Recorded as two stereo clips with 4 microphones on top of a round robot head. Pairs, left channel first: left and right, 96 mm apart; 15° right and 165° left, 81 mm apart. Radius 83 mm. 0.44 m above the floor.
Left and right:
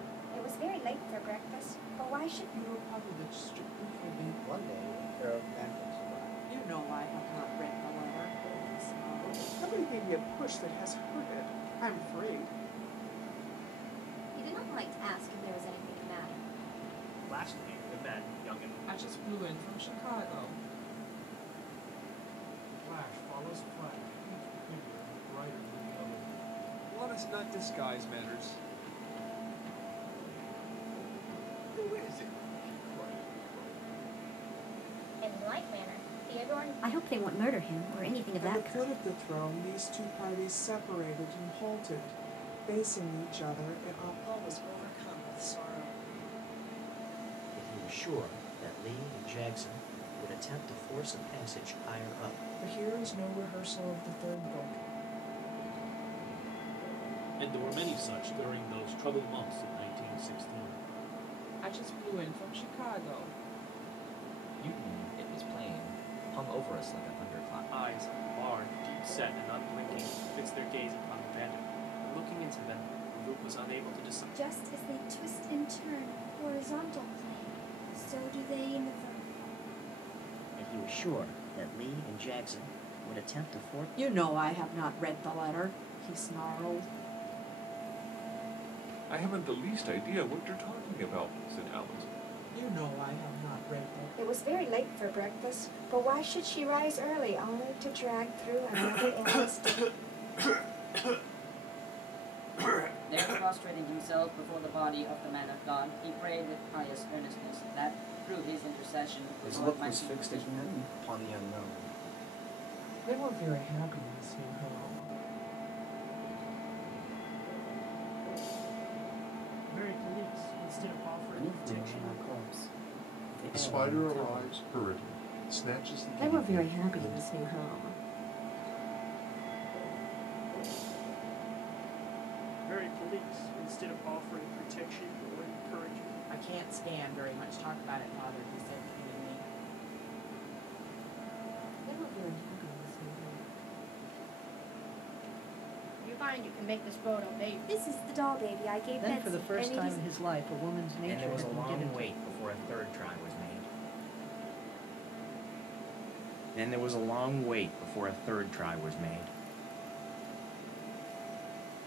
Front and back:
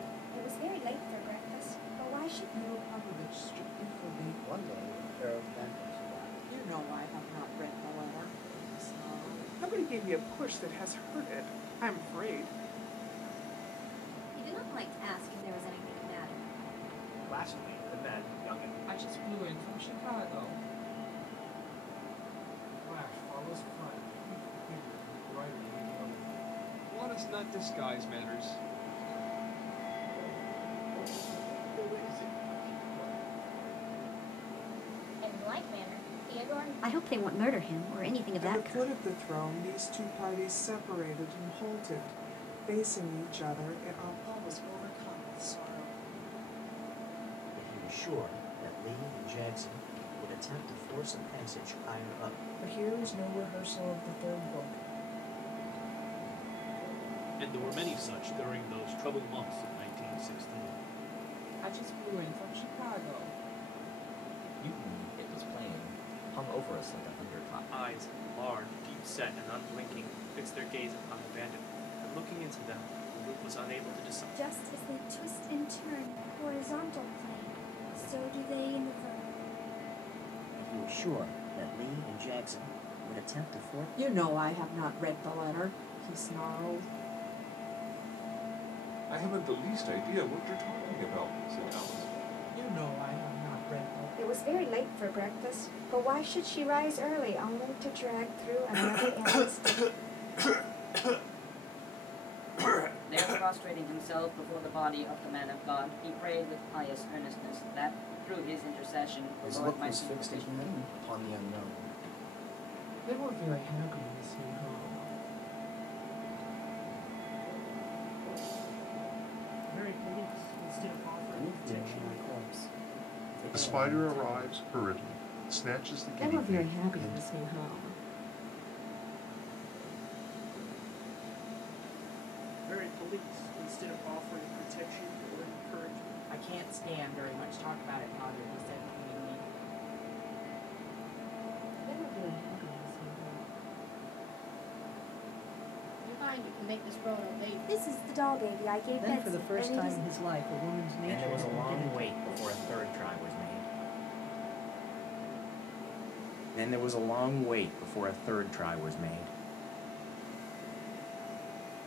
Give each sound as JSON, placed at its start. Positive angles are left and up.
{"t": 0.3, "sound": "a woman speaking", "azimuth_deg": -175, "distance_m": 2.5}
{"t": 2.5, "sound": "a woman speaking", "azimuth_deg": -70, "distance_m": 0.9}
{"t": 4.4, "sound": "a man speaking", "azimuth_deg": -135, "distance_m": 2.0}
{"t": 6.5, "sound": "a woman speaking", "azimuth_deg": 150, "distance_m": 1.0}
{"t": 9.6, "sound": "a woman speaking", "azimuth_deg": 105, "distance_m": 1.0}
{"t": 14.4, "sound": "a woman speaking", "azimuth_deg": -140, "distance_m": 1.8}
{"t": 17.3, "sound": "a man speaking", "azimuth_deg": -5, "distance_m": 1.1}
{"t": 18.9, "sound": "a woman speaking", "azimuth_deg": -135, "distance_m": 2.5}
{"t": 22.8, "sound": "a man speaking", "azimuth_deg": -135, "distance_m": 2.5}
{"t": 26.9, "sound": "a man speaking", "azimuth_deg": -125, "distance_m": 0.9}
{"t": 31.7, "sound": "a man speaking", "azimuth_deg": 180, "distance_m": 1.5}
{"t": 35.2, "sound": "a woman speaking", "azimuth_deg": -145, "distance_m": 2.5}
{"t": 36.8, "sound": "a woman speaking", "azimuth_deg": 50, "distance_m": 1.0}
{"t": 38.4, "sound": "a woman speaking", "azimuth_deg": 110, "distance_m": 1.1}
{"t": 44.2, "sound": "a woman speaking", "azimuth_deg": -175, "distance_m": 2.0}
{"t": 47.6, "sound": "a man speaking", "azimuth_deg": 175, "distance_m": 1.7}
{"t": 52.6, "sound": "a woman speaking", "azimuth_deg": 0, "distance_m": 1.4}
{"t": 57.4, "sound": "a man speaking", "azimuth_deg": -115, "distance_m": 1.1}
{"t": 61.6, "sound": "a woman speaking", "azimuth_deg": 170, "distance_m": 0.9}
{"t": 64.6, "sound": "a man speaking", "azimuth_deg": 10, "distance_m": 1.3}
{"t": 67.7, "sound": "a man speaking", "azimuth_deg": -105, "distance_m": 1.0}
{"t": 74.3, "sound": "a woman speaking", "azimuth_deg": -60, "distance_m": 1.6}
{"t": 80.6, "sound": "a man speaking", "azimuth_deg": 155, "distance_m": 0.9}
{"t": 84.0, "sound": "a woman speaking", "azimuth_deg": -175, "distance_m": 1.1}
{"t": 89.1, "sound": "a man speaking", "azimuth_deg": -160, "distance_m": 1.2}
{"t": 92.5, "sound": "a woman speaking", "azimuth_deg": -130, "distance_m": 2.5}
{"t": 94.2, "sound": "a woman speaking", "azimuth_deg": -135, "distance_m": 1.9}
{"t": 98.7, "sound": "a cough", "azimuth_deg": 30, "distance_m": 1.0}
{"t": 103.1, "sound": "a man speaking", "azimuth_deg": -85, "distance_m": 1.5}
{"t": 109.4, "sound": "a man speaking", "azimuth_deg": -165, "distance_m": 2.0}
{"t": 113.1, "sound": "a woman speaking", "azimuth_deg": -145, "distance_m": 2.5}
{"t": 119.7, "sound": "a man speaking", "azimuth_deg": -135, "distance_m": 2.5}
{"t": 121.3, "sound": "a man speaking", "azimuth_deg": -155, "distance_m": 1.5}
{"t": 123.5, "sound": "a man speaking", "azimuth_deg": 90, "distance_m": 1.1}
{"t": 126.2, "sound": "a woman speaking", "azimuth_deg": -150, "distance_m": 1.0}
{"t": 132.6, "sound": "a man speaking", "azimuth_deg": 165, "distance_m": 1.5}
{"t": 136.3, "sound": "a woman speaking", "azimuth_deg": -140, "distance_m": 1.9}
{"t": 141.9, "sound": "a woman speaking", "azimuth_deg": -135, "distance_m": 1.6}
{"t": 146.0, "sound": "a woman speaking", "azimuth_deg": -165, "distance_m": 1.4}
{"t": 147.7, "sound": "a woman speaking", "azimuth_deg": 5, "distance_m": 0.9}
{"t": 149.0, "sound": "a man speaking", "azimuth_deg": -155, "distance_m": 0.8}
{"t": 151.1, "sound": "a man speaking", "azimuth_deg": 10, "distance_m": 1.4}
{"t": 156.5, "sound": "a man speaking", "azimuth_deg": -15, "distance_m": 0.9}